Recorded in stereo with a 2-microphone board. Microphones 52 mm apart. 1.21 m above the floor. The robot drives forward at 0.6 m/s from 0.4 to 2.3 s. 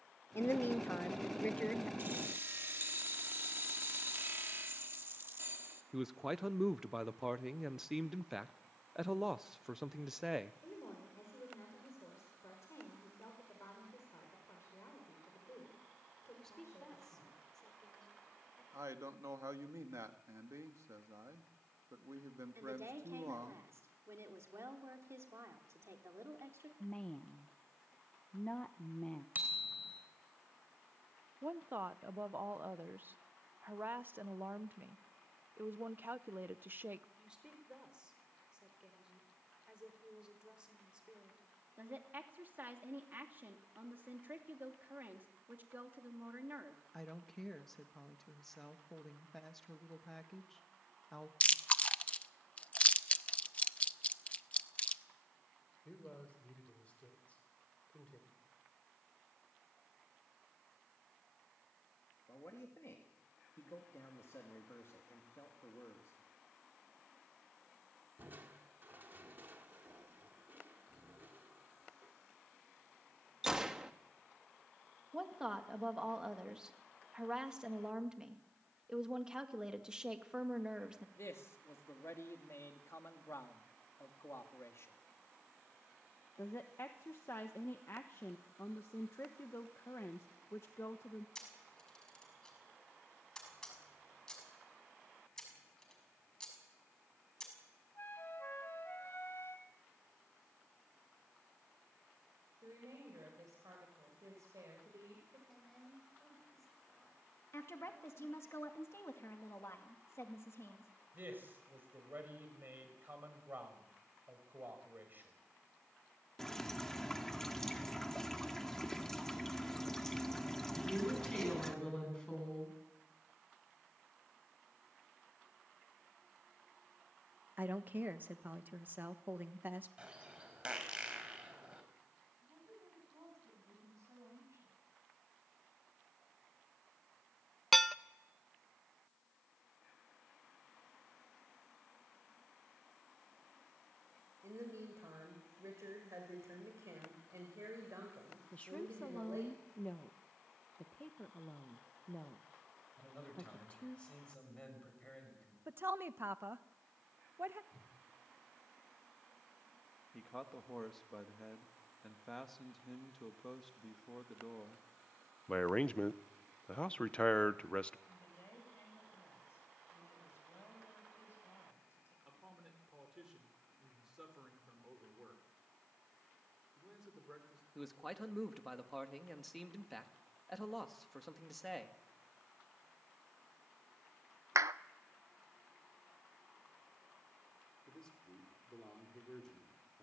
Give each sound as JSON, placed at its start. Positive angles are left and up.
{"t": 0.3, "sound": "a woman speaking", "side_deg": 50, "distance_m": 0.8}
{"t": 2.0, "sound": "keys jangling", "side_deg": -40, "distance_m": 1.5}
{"t": 5.9, "sound": "a man speaking", "side_deg": -10, "distance_m": 0.5}
{"t": 10.6, "sound": "a woman speaking", "side_deg": 65, "distance_m": 5.0}
{"t": 16.3, "sound": "a woman speaking", "side_deg": 10, "distance_m": 4.5}
{"t": 18.7, "sound": "a man speaking", "side_deg": -70, "distance_m": 1.6}
{"t": 22.6, "sound": "a woman speaking", "side_deg": -60, "distance_m": 3.0}
{"t": 26.8, "sound": "a woman speaking", "side_deg": 25, "distance_m": 0.7}
{"t": 29.4, "sound": "a bicycle bell", "side_deg": -35, "distance_m": 4.0}
{"t": 31.4, "sound": "a woman speaking", "side_deg": -40, "distance_m": 0.7}
{"t": 37.2, "sound": "a woman speaking", "side_deg": -15, "distance_m": 4.5}
{"t": 41.8, "sound": "a woman speaking", "side_deg": -35, "distance_m": 2.5}
{"t": 46.9, "sound": "a woman speaking", "side_deg": 5, "distance_m": 1.4}
{"t": 51.4, "sound": "chewing", "side_deg": 25, "distance_m": 0.6}
{"t": 55.9, "sound": "a man speaking", "side_deg": 30, "distance_m": 5.5}
{"t": 62.3, "sound": "a man speaking", "side_deg": 65, "distance_m": 2.5}
{"t": 68.2, "sound": "crushing", "side_deg": -40, "distance_m": 2.0}
{"t": 73.4, "sound": "a gunshot", "side_deg": -15, "distance_m": 1.3}
{"t": 75.1, "sound": "a woman speaking", "side_deg": -15, "distance_m": 2.0}
{"t": 81.2, "sound": "a man speaking", "side_deg": 60, "distance_m": 2.5}
{"t": 86.4, "sound": "a woman speaking", "side_deg": 55, "distance_m": 1.3}
{"t": 91.3, "sound": "a camera shutter", "side_deg": 15, "distance_m": 6.0}
{"t": 98.0, "sound": "a flute", "side_deg": 45, "distance_m": 1.2}
{"t": 102.6, "sound": "a woman speaking", "side_deg": -80, "distance_m": 6.0}
{"t": 105.5, "sound": "a woman speaking", "side_deg": 0, "distance_m": 4.5}
{"t": 107.5, "sound": "a woman speaking", "side_deg": 60, "distance_m": 2.5}
{"t": 111.1, "sound": "a man speaking", "side_deg": -40, "distance_m": 5.5}
{"t": 116.4, "sound": "dripping", "side_deg": 10, "distance_m": 1.9}
{"t": 120.7, "sound": "a woman speaking", "side_deg": 15, "distance_m": 9.5}
{"t": 127.6, "sound": "a woman speaking", "side_deg": -35, "distance_m": 1.4}
{"t": 130.0, "sound": "a bird", "side_deg": -20, "distance_m": 4.0}
{"t": 132.4, "sound": "a woman speaking", "side_deg": -70, "distance_m": 8.5}
{"t": 137.7, "sound": "dishes clattering", "side_deg": 5, "distance_m": 0.7}
{"t": 144.4, "sound": "a woman speaking", "side_deg": -70, "distance_m": 5.5}
{"t": 148.5, "sound": "a woman speaking", "side_deg": 25, "distance_m": 0.8}
{"t": 153.0, "sound": "a man speaking", "side_deg": 20, "distance_m": 7.5}
{"t": 155.7, "sound": "a woman speaking", "side_deg": -50, "distance_m": 0.7}
{"t": 157.7, "sound": "a whoosh", "side_deg": 5, "distance_m": 5.5}
{"t": 160.1, "sound": "a man speaking", "side_deg": 5, "distance_m": 1.7}
{"t": 165.5, "sound": "a man speaking", "side_deg": 20, "distance_m": 0.7}
{"t": 168.1, "sound": "a woman speaking", "side_deg": 50, "distance_m": 8.0}
{"t": 172.2, "sound": "a man speaking", "side_deg": -10, "distance_m": 4.0}
{"t": 177.8, "sound": "a man speaking", "side_deg": 5, "distance_m": 1.7}
{"t": 184.6, "sound": "a clap", "side_deg": -75, "distance_m": 0.7}
{"t": 187.9, "sound": "a man speaking", "side_deg": 15, "distance_m": 4.0}